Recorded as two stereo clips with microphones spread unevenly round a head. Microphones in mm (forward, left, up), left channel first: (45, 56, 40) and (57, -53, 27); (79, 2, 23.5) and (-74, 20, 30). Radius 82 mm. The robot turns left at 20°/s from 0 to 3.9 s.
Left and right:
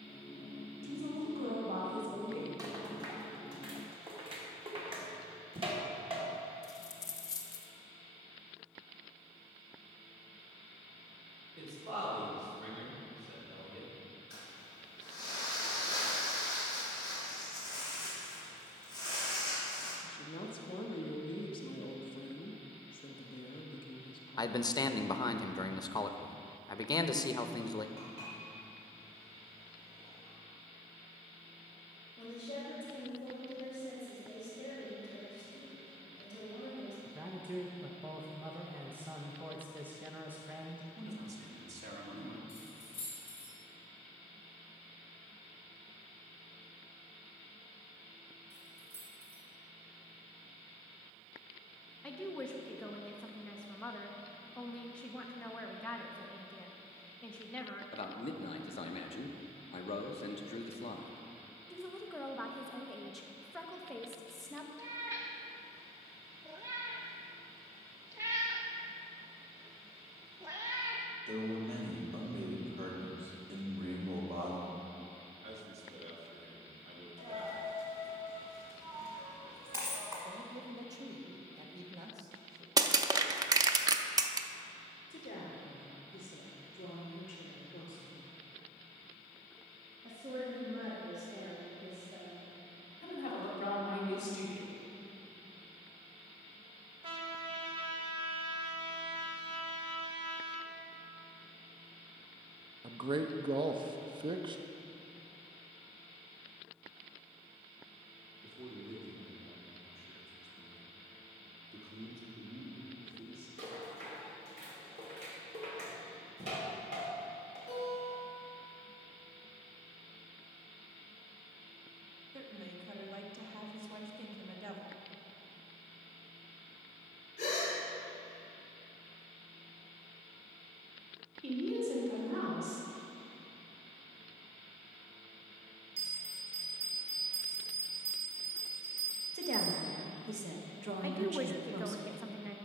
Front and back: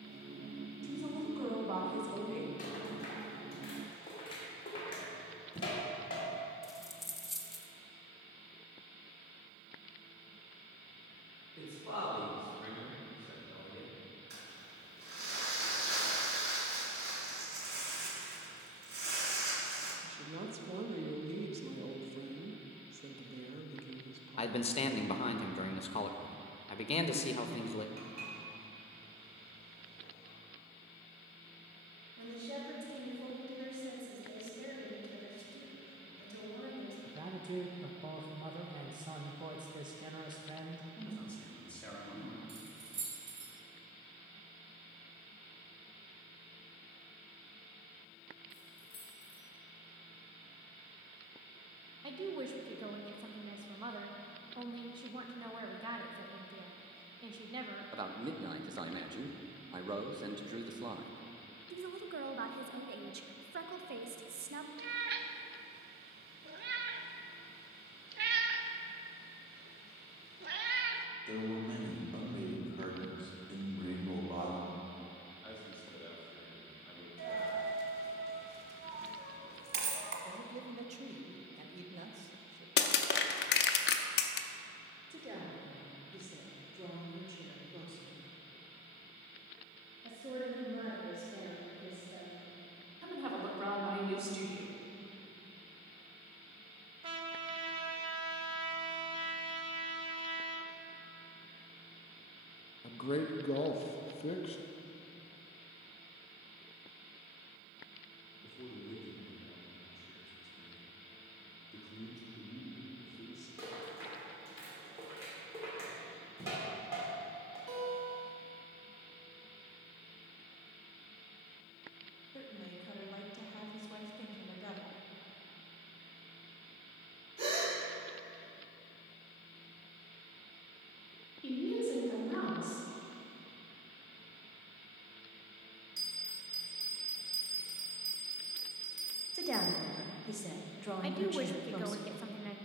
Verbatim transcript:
Choose a little girl about his own age. It's Bobby, Springer, said Elliot. "Should not squander your needs, my old friend," said the bear, licking his paw. I had been standing behind him during this colloquy. I began to see how things lay. When the shepherds came forward to their senses, they stared into their street until one of them. Gratitude of both mother and son towards this generous friend. Ceremony. I do wish we could go and get something nice for Mother, only she'd want to know where we got it if I didn't get it. And she'd never... About midnight, as I imagine, I rose and drew the slide. He was a little girl about his own age, freckle-faced, snub... There were many unmated curtains in Rainbow Bottom. As we stood after him, I looked back. They had given the tree and eaten us. Sit down, he said, drawing your chair closer. A sort of mud was found in his study. Come and have a look around my new studio. A great gulf fixed. Before the waking of the the clues of the moon face. Certainly, Cutter liked to have his wife think him a devil. He isn't a mouse. Sit down, he said, drawing I do wish we could go and get something nice.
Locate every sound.
0.8 s a woman speaking: 115° right, 2.0 m; by 2.5 s 150° right, 2.0 m
2.6 s a rattle: 35° right, 2 m; by 6.3 s 60° right, 2 m
6.6 s a dropped coin: 90° left, 0.6 m
11.6 s a man speaking: 110° right, 3.5 m
14.3 s crumpling: 160° right, 3.5 m
20.0 s a woman speaking: 135° left, 0.9 m
24.4 s a man speaking: 40° left, 0.6 m
28.0 s dishes clattering: 155° right, 2.5 m
32.2 s a woman speaking: 155° left, 3 m
37.0 s a man speaking: 140° right, 0.7 m
41.0 s a man speaking: 90° right, 1.8 m
42.5 s keys jangling: 170° left, 2.5 m
48.5 s keys jangling: 65° right, 3 m
52.0 s a woman speaking: straight behind, 0.8 m
57.9 s a man speaking: 115° left, 0.7 m
61.7 s a woman speaking: 170° right, 0.7 m
64.8 s a cat meowing: 160° right, 0.6 m
71.3 s a man speaking: 125° right, 1.6 m
75.4 s a man speaking: 85° right, 1.8 m
77.2 s a dropped coin: 165° right, 1.3 m
80.2 s a man speaking: 140° right, 0.9 m
82.8 s crushing: 25° right, 0.6 m
85.1 s a woman speaking: 110° left, 3 m
90.0 s a woman speaking: 135° right, 1.7 m
93.0 s a woman speaking: 120° left, 2.5 m
97.0 s a trumpet: 130° right, 0.7 m
102.8 s a man speaking: 50° right, 0.5 m
108.4 s a man speaking: 75° right, 2 m
113.6 s a rattle: 115° right, 2.5 m
117.7 s a guitar: 140° left, 2.5 m
122.3 s a woman speaking: 70° right, 1.3 m
127.4 s a gasp: 120° left, 3 m
131.4 s a woman speaking: 85° right, 2.5 m
136.0 s a bell: 115° right, 2.5 m
139.3 s a woman speaking: 95° right, 1.1 m
141.0 s a woman speaking: 90° right, 0.7 m